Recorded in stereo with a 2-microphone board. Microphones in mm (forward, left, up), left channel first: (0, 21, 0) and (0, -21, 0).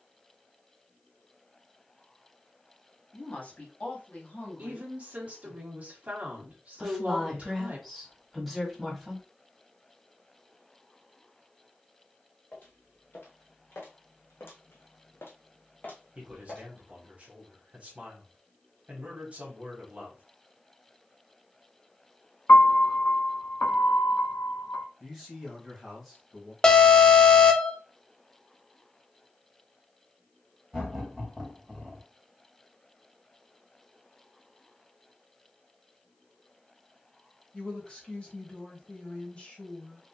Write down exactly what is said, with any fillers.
You must be awfully hungry. Even since the ring was found. So a fly, perhaps, observed Marfa. He put his hand upon her shoulder and smiled, and murmured some word of love. Do you see yonder house? The wall. You will excuse me, Dorothy, I am sure.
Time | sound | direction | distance
3.1 | a woman speaking | 35° left (ahead or behind) | 1.4 m
4.6 | a woman speaking | 30° right (ahead or behind) | 1.7 m
6.8 | a woman speaking | 10° left (ahead or behind) | 1.8 m
12.5 | footsteps | 50° left (ahead or behind) | 1.7 m
16.1 | a man speaking | 30° right (ahead or behind) | 1.5 m
22.5 | a piano | 70° left (ahead or behind) | 0.6 m
25.0 | a man speaking | centre (ahead or behind) | 1.5 m
26.6 | an alarm | 20° left (ahead or behind) | 0.7 m
30.7 | laughter | centre (ahead or behind) | 2.5 m
37.5 | a woman speaking | 25° left (ahead or behind) | 1.3 m